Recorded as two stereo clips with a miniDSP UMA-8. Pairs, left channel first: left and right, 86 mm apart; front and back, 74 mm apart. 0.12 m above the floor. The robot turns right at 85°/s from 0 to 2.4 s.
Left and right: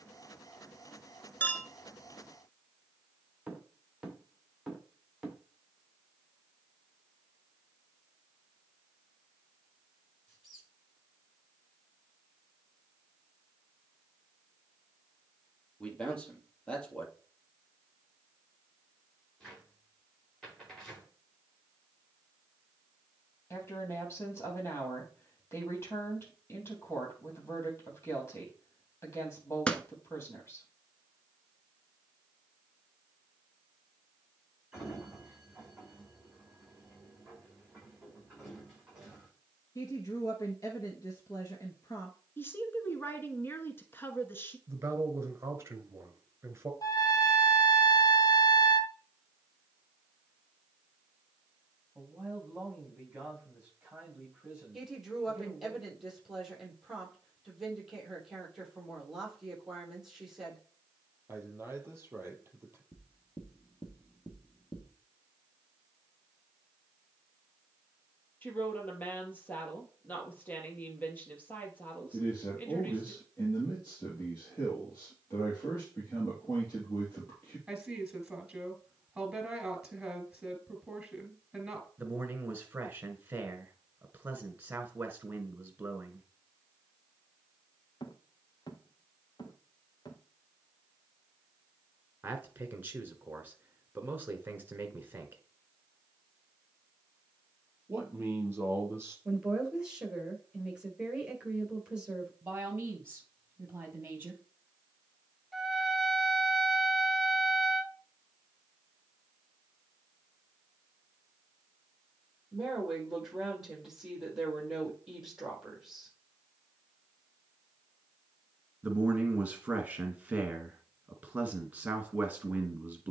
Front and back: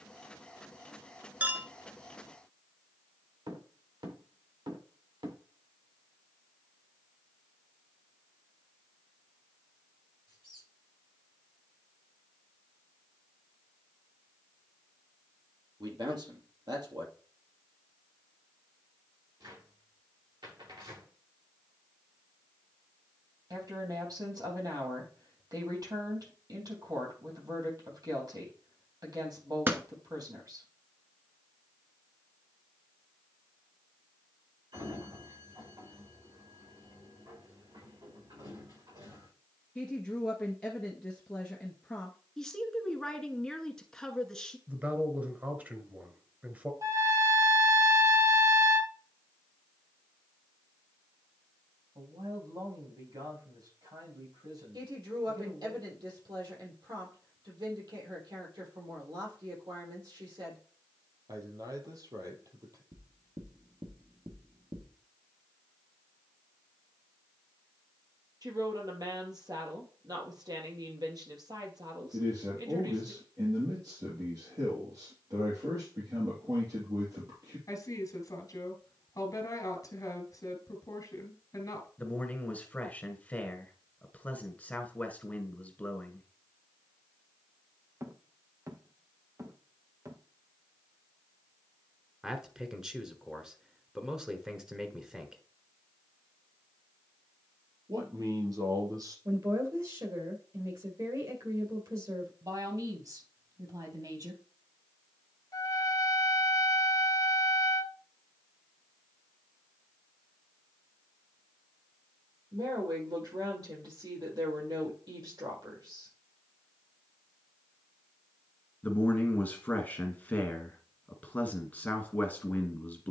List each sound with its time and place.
1.4 s a clink: 135° left, 0.7 m; by 1.7 s 160° left, 0.7 m
3.5 s footsteps: 170° right, 3 m; by 5.4 s 175° right, 3.5 m
10.3 s a squeak: 175° left, 6 m
15.8 s a man speaking: 165° left, 2.5 m
19.4 s a cupboard door: 175° left, 6 m
23.5 s a woman speaking: 150° left, 3.5 m
29.7 s a door slam: 155° left, 0.9 m
34.7 s a sliding door: 175° right, 5.5 m
39.8 s a woman speaking: 75° left, 1.4 m
42.4 s a woman speaking: 75° left, 1.1 m
44.7 s a man speaking: 125° right, 1.3 m
46.8 s a trumpet: 135° left, 1.0 m
52.0 s a man speaking: 165° right, 6 m
54.7 s a woman speaking: 175° right, 4 m
61.3 s a man speaking: 155° right, 4.5 m
62.9 s knocking: 170° left, 3 m
68.4 s a woman speaking: 160° left, 2.5 m
72.1 s a man speaking: 155° left, 3 m
77.7 s a woman speaking: 10° right, 1.9 m
82.0 s a man speaking: 50° right, 1.2 m
88.0 s footsteps: 130° left, 1.3 m; by 90.2 s 135° left, 2.5 m
92.2 s a man speaking: 115° right, 1.2 m
97.9 s a man speaking: 155° right, 4 m
99.2 s a woman speaking: 165° right, 2.5 m
102.4 s a woman speaking: 155° right, 2.5 m
105.5 s a trumpet: straight ahead, 0.6 m
112.5 s a woman speaking: 175° right, 4.5 m
118.8 s a man speaking: 40° right, 1.7 m